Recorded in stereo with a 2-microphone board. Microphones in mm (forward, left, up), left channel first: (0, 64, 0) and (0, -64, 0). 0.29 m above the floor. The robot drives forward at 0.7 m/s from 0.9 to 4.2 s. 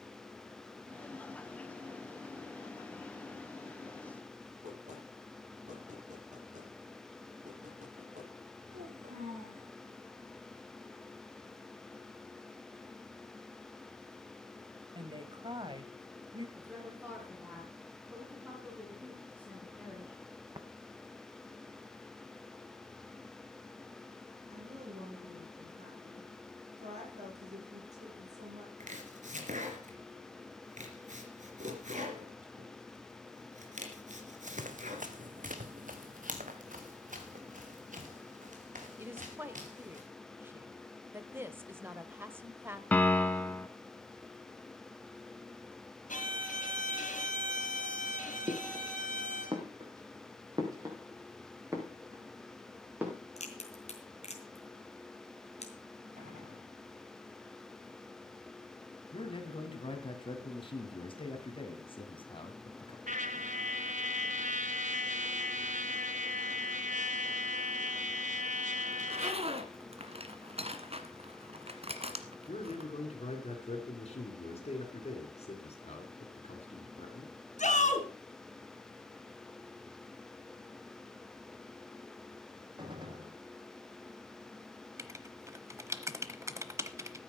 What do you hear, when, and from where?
4.6 s knocking: 70° right (ahead or behind), 8 m
8.7 s a child speaking: 75° right (ahead or behind), 5.5 m
14.9 s a woman speaking: 35° right (ahead or behind), 1.4 m
16.6 s a woman speaking: 15° right (ahead or behind), 3.5 m
20.6 s tapping: 35° right (ahead or behind), 0.8 m
24.5 s a woman speaking: 60° right (ahead or behind), 7.5 m
28.8 s chopping: 70° right (ahead or behind), 2.5 m
34.5 s running footsteps: 75° right (ahead or behind), 1.0 m
39.0 s a woman speaking: 15° right (ahead or behind), 0.9 m
42.9 s a piano: 15° left (ahead or behind), 0.7 m
46.1 s a violin: 80° left, 5 m
48.5 s footsteps: 45° right (ahead or behind), 5 m; by 53.1 s 10° right (ahead or behind), 5.5 m
53.4 s a crack: 55° left (ahead or behind), 3 m
56.2 s a gunshot: 70° right (ahead or behind), 9.5 m
59.1 s a man speaking: 40° left (ahead or behind), 2 m
63.1 s a trumpet: 75° right (ahead or behind), 1.0 m
68.9 s a zipper: 50° right (ahead or behind), 1.2 m
72.5 s a man speaking: 55° left (ahead or behind), 3.5 m
77.6 s a shout: 70° left (ahead or behind), 3 m
82.8 s a gunshot: 35° right (ahead or behind), 2 m
85.0 s writing: 20° right (ahead or behind), 0.9 m